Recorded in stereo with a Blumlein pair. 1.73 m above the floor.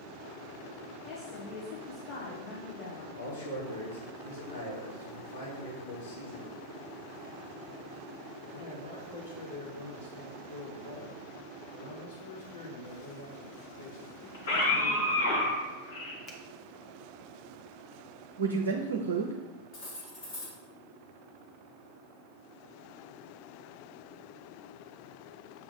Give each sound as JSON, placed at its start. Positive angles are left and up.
{"t": 1.1, "sound": "a woman speaking", "azimuth_deg": 25, "distance_m": 1.5}
{"t": 3.2, "sound": "a man speaking", "azimuth_deg": 65, "distance_m": 1.8}
{"t": 8.5, "sound": "a man speaking", "azimuth_deg": 65, "distance_m": 3.0}
{"t": 14.3, "sound": "a scream", "azimuth_deg": 55, "distance_m": 2.5}
{"t": 16.3, "sound": "a finger snap", "azimuth_deg": 20, "distance_m": 1.3}
{"t": 18.4, "sound": "a man speaking", "azimuth_deg": -65, "distance_m": 0.6}
{"t": 19.7, "sound": "cutlery clinking", "azimuth_deg": 50, "distance_m": 2.5}